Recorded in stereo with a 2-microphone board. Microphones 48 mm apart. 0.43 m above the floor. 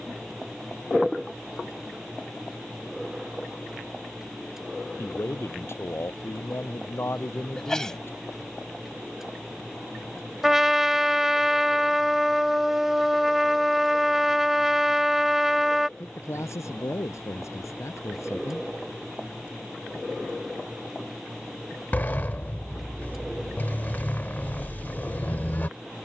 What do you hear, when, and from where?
5.0 s a man speaking: 60° left (ahead or behind)
7.5 s a sneeze: 10° left (ahead or behind)
10.4 s a trumpet: 5° right (ahead or behind)
16.0 s a man speaking: 80° left
21.9 s a sliding door: 40° left (ahead or behind)